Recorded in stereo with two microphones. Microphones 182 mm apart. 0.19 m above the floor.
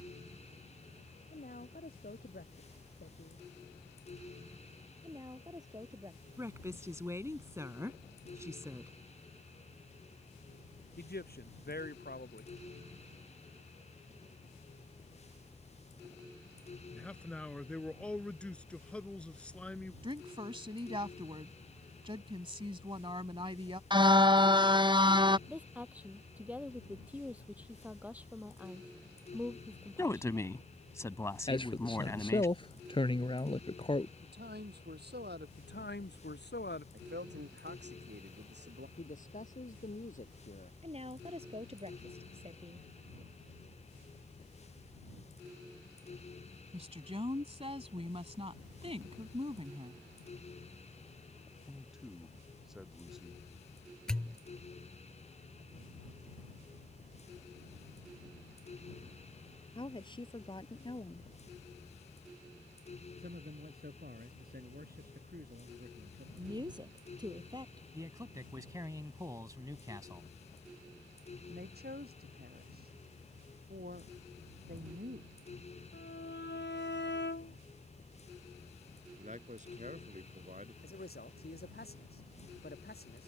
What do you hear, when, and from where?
1.3 s a woman speaking: 50° left (ahead or behind); by 3.5 s 70° left (ahead or behind)
5.0 s a woman speaking: 20° right (ahead or behind)
6.4 s a woman speaking: 15° right (ahead or behind)
11.0 s a man speaking: 60° left (ahead or behind)
16.9 s a man speaking: 5° left (ahead or behind)
20.0 s a woman speaking: 30° right (ahead or behind)
23.9 s a car horn: 25° right (ahead or behind)
25.5 s a woman speaking: 10° right (ahead or behind)
30.0 s a woman speaking: 15° left (ahead or behind)
31.5 s a man speaking: 25° left (ahead or behind)
34.2 s a man speaking: 65° right (ahead or behind)
35.6 s a man speaking: 70° left (ahead or behind)
36.9 s a man speaking: 70° right (ahead or behind)
39.0 s a man speaking: 45° left (ahead or behind)
40.8 s a woman speaking: 35° right (ahead or behind)
46.7 s a woman speaking: 30° right (ahead or behind)
51.7 s a man speaking: centre (ahead or behind)
54.1 s a pop: 5° left (ahead or behind)
59.8 s a woman speaking: 25° left (ahead or behind)
63.2 s a man speaking: 60° right (ahead or behind)
66.4 s a woman speaking: 25° right (ahead or behind)
67.9 s a man speaking: 20° right (ahead or behind)
71.5 s a woman speaking: 60° right (ahead or behind)
75.9 s a violin: 70° left (ahead or behind)
79.2 s a man speaking: 45° right (ahead or behind)
80.8 s a man speaking: 60° left (ahead or behind)